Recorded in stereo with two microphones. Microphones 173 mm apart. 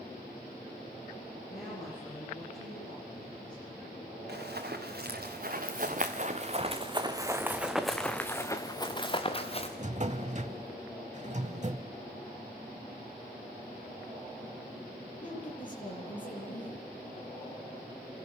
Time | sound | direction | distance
1.5 | a woman speaking | 25° left (ahead or behind) | 9 m
4.3 | running footsteps | 75° right (ahead or behind) | 3.5 m
9.8 | a drawer | 45° right (ahead or behind) | 0.8 m
15.2 | a woman speaking | 50° left (ahead or behind) | 8 m